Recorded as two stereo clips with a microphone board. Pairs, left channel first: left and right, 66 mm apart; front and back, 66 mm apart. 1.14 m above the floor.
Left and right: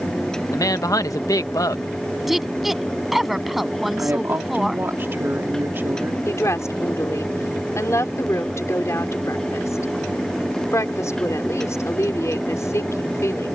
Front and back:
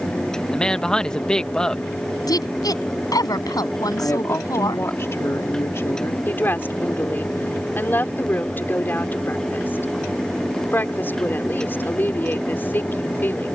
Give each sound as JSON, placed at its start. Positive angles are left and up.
{"t": 0.5, "sound": "a woman speaking", "azimuth_deg": 75}
{"t": 2.3, "sound": "a woman speaking", "azimuth_deg": -5}
{"t": 4.0, "sound": "a woman speaking", "azimuth_deg": -40}
{"t": 6.2, "sound": "a woman speaking", "azimuth_deg": 55}